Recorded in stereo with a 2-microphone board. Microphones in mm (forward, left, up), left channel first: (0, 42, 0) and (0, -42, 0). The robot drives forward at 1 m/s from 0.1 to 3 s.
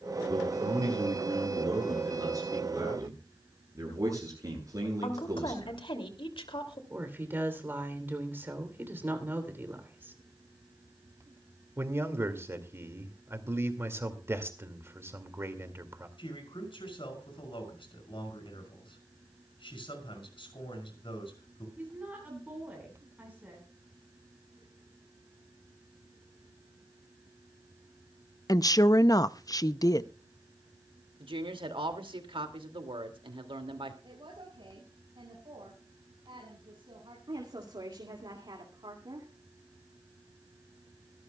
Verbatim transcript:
The phone is on the ground below them and did not speak loudly. Their voices came plainly to Uncle the Clem and listener. Henny each caught hold. Or if he does lie in doing so, he does not know that he lies. "When younger," said he, "I believed myself destined for some great enterprise." She recruits herself with a locust at longer intervals. She sometimes scorns those who... "He's not a boy," I said. And sure enough, she did. The juniors had all received copies of the words and had learned them by... It was okay, and the fourth, Adams, was still hard. I am so sorry she has not had a partner.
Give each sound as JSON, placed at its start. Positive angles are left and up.
{"t": 0.3, "sound": "a man speaking", "side_deg": -50, "distance_m": 9.0}
{"t": 5.0, "sound": "a woman speaking", "side_deg": 80, "distance_m": 2.5}
{"t": 6.9, "sound": "a woman speaking", "side_deg": -25, "distance_m": 3.0}
{"t": 11.8, "sound": "a man speaking", "side_deg": -30, "distance_m": 2.0}
{"t": 16.2, "sound": "a man speaking", "side_deg": 75, "distance_m": 5.5}
{"t": 21.8, "sound": "a woman speaking", "side_deg": -20, "distance_m": 9.0}
{"t": 28.5, "sound": "a woman speaking", "side_deg": 45, "distance_m": 0.5}
{"t": 31.2, "sound": "a woman speaking", "side_deg": -80, "distance_m": 2.5}
{"t": 34.0, "sound": "a woman speaking", "side_deg": -75, "distance_m": 7.5}
{"t": 37.3, "sound": "a woman speaking", "side_deg": -60, "distance_m": 2.0}